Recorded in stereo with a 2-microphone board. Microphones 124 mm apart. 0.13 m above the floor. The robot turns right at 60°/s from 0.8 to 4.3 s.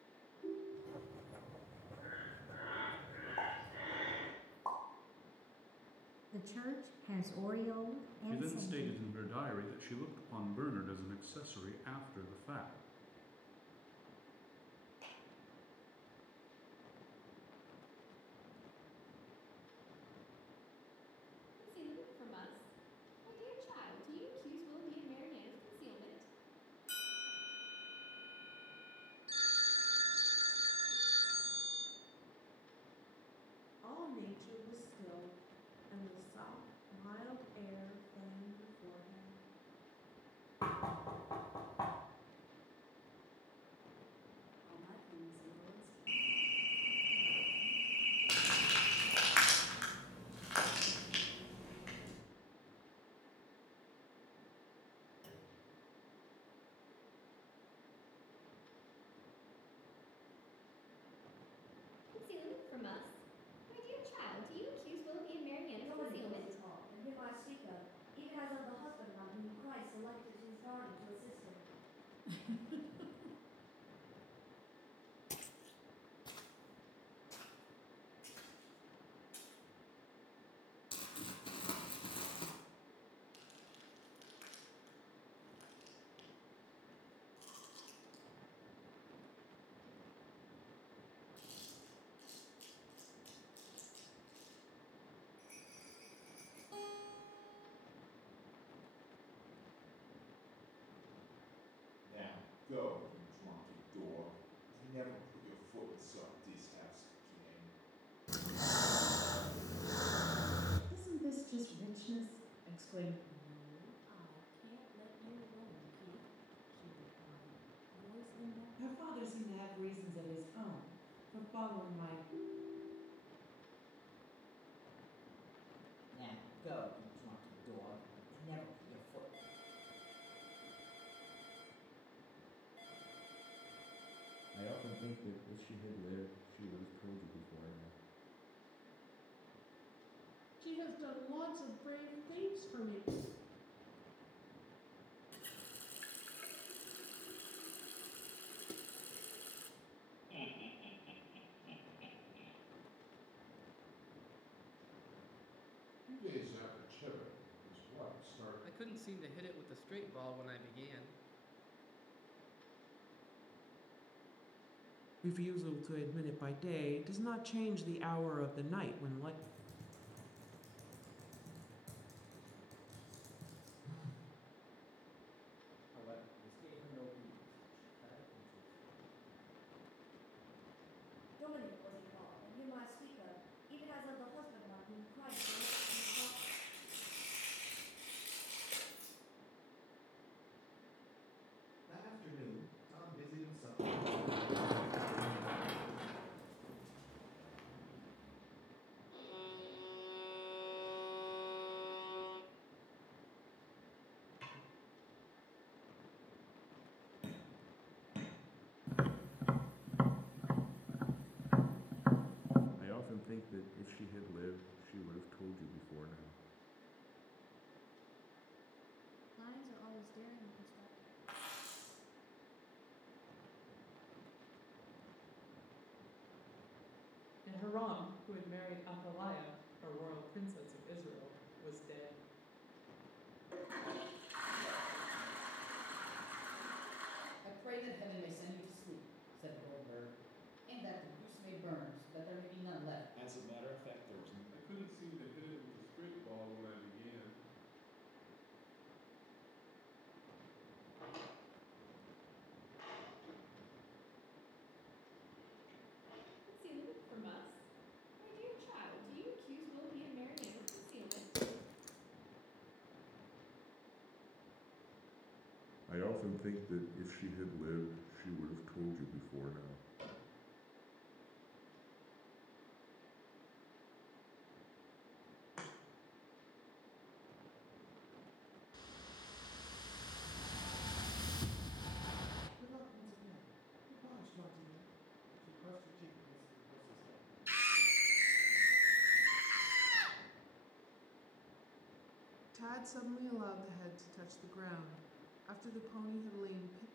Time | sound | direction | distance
0.4 | a ringtone | 10° left | 7.5 m
2.0 | breathing | 100° left | 6 m
3.4 | a pop | 60° left (ahead or behind) | 4 m
6.3 | a woman speaking | 25° right (ahead or behind) | 1.3 m
8.3 | a man speaking | 15° right (ahead or behind) | 1.6 m
15.0 | a clap | 55° right (ahead or behind) | 6 m
21.6 | a woman speaking | 50° left (ahead or behind) | 3.5 m
26.9 | a bell | 20° left (ahead or behind) | 4 m
29.3 | a phone ringing | 55° right (ahead or behind) | 1.3 m
33.8 | a woman speaking | 25° left (ahead or behind) | 2 m
40.6 | knocking | 30° left (ahead or behind) | 2.5 m
44.6 | a woman speaking | 20° right (ahead or behind) | 4 m
46.1 | an alarm | 20° left (ahead or behind) | 1.6 m
48.3 | crumpling | 5° left (ahead or behind) | 4.5 m
55.2 | a clunk | 5° left (ahead or behind) | 2.5 m
62.1 | a woman speaking | 55° left (ahead or behind) | 3 m
65.8 | a woman speaking | 60° right (ahead or behind) | 3.5 m
72.2 | a giggle | 40° right (ahead or behind) | 1.5 m
75.3 | footsteps | 75° left (ahead or behind) | 0.5 m
80.9 | crumpling | 45° left (ahead or behind) | 1.7 m
83.3 | crumpling | 60° right (ahead or behind) | 3.5 m
87.4 | chewing | 50° left (ahead or behind) | 2.5 m
91.4 | chewing | 15° left (ahead or behind) | 4.5 m
95.4 | a rattle | 15° left (ahead or behind) | 4.5 m
96.7 | a guitar | 45° right (ahead or behind) | 3.5 m
102.0 | a man speaking | 75° right (ahead or behind) | 6 m
108.3 | breathing | 30° left (ahead or behind) | 0.8 m
110.9 | a woman speaking | 25° right (ahead or behind) | 2.5 m
113.2 | a woman speaking | 35° right (ahead or behind) | 1.9 m
118.8 | a woman speaking | 55° right (ahead or behind) | 2.5 m
122.3 | a ringtone | 75° right (ahead or behind) | 4.5 m
126.1 | a man speaking | 35° left (ahead or behind) | 3.5 m
129.3 | a ringtone | 65° right (ahead or behind) | 5 m
134.5 | a man speaking | 45° left (ahead or behind) | 2.0 m
140.6 | a woman speaking | 40° left (ahead or behind) | 2.5 m
143.1 | writing | 50° left (ahead or behind) | 4 m
145.3 | a running tap | 15° left (ahead or behind) | 0.9 m
148.7 | a snare drum | 35° right (ahead or behind) | 1.0 m
150.3 | laughter | 65° left (ahead or behind) | 3 m
156.1 | a man speaking | 65° right (ahead or behind) | 6 m
158.6 | a man speaking | centre (ahead or behind) | 1.4 m
165.2 | a woman speaking | centre (ahead or behind) | 1.1 m
169.4 | typing on a keyboard | 25° right (ahead or behind) | 2.5 m
173.8 | a phone buzzing | 35° right (ahead or behind) | 2.0 m
175.9 | a man speaking | 10° left (ahead or behind) | 5 m
181.4 | a woman speaking | 60° left (ahead or behind) | 3 m
185.3 | chopping | 80° right | 8 m
188.9 | keys jangling | 60° right (ahead or behind) | 5 m
191.9 | a man speaking | 15° right (ahead or behind) | 4.5 m
193.8 | running footsteps | 65° right (ahead or behind) | 1.0 m
199.1 | a violin | 35° left (ahead or behind) | 0.7 m
204.4 | a snare drum | centre (ahead or behind) | 5.5 m
207.2 | hammering | 70° right (ahead or behind) | 3.5 m
208.9 | tapping | 15° right (ahead or behind) | 0.7 m
212.8 | a man speaking | 20° left (ahead or behind) | 1.0 m
219.4 | a woman speaking | 35° left (ahead or behind) | 1.2 m
221.3 | a dropped coin | 20° left (ahead or behind) | 4 m
227.5 | a woman speaking | 25° left (ahead or behind) | 2.5 m
233.5 | a toilet flushing | 15° right (ahead or behind) | 1.5 m
237.4 | a man speaking | 75° right (ahead or behind) | 4.5 m
243.2 | a man speaking | 60° right (ahead or behind) | 3.5 m
244.5 | a man speaking | 20° right (ahead or behind) | 2.5 m
251.0 | a drawer | 25° left (ahead or behind) | 4.5 m
256.5 | a woman speaking | 70° right (ahead or behind) | 3.5 m
260.4 | a crack | 35° left (ahead or behind) | 1.0 m
265.9 | a man speaking | 20° right (ahead or behind) | 1.5 m
270.0 | a cupboard door | 85° right | 8 m
275.6 | chopping | 5° left (ahead or behind) | 3.5 m
278.7 | a whoosh | 35° left (ahead or behind) | 0.8 m
282.6 | a man speaking | 45° right (ahead or behind) | 9 m
287.5 | a scream | 20° right (ahead or behind) | 1.1 m
292.5 | a woman speaking | 25° right (ahead or behind) | 1.2 m